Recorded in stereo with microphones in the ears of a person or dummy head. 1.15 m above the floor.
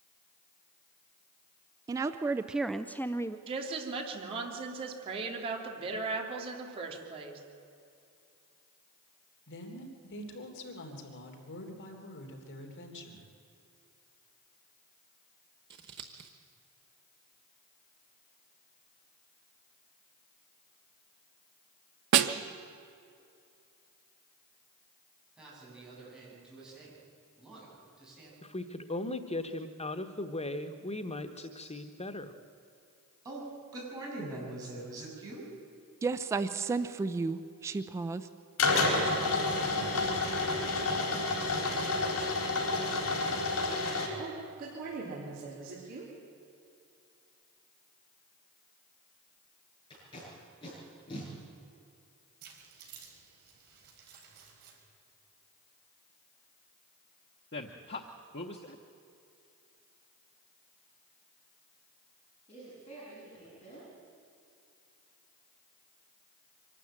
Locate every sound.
1.9 s a woman speaking: 20° right (ahead or behind), 0.6 m; by 3.4 s 10° left (ahead or behind), 0.7 m
3.5 s a woman speaking: 35° right (ahead or behind), 3 m
9.5 s a woman speaking: 60° left (ahead or behind), 3 m
15.7 s scissors: 25° right (ahead or behind), 0.9 m
22.1 s a snare drum: 55° right (ahead or behind), 0.8 m
25.4 s a man speaking: 10° right (ahead or behind), 8.5 m
28.4 s a woman speaking: 30° left (ahead or behind), 1.0 m
33.2 s a woman speaking: 20° right (ahead or behind), 8 m
36.0 s a woman speaking: 15° right (ahead or behind), 0.6 m
38.6 s a drill: 75° left (ahead or behind), 4 m
44.2 s a woman speaking: 55° right (ahead or behind), 3.5 m
49.9 s tape being pulled: 20° left (ahead or behind), 9 m
52.4 s keys jangling: 60° right (ahead or behind), 4.5 m
57.5 s a man speaking: 45° left (ahead or behind), 1.0 m
62.5 s a woman speaking: 25° left (ahead or behind), 9 m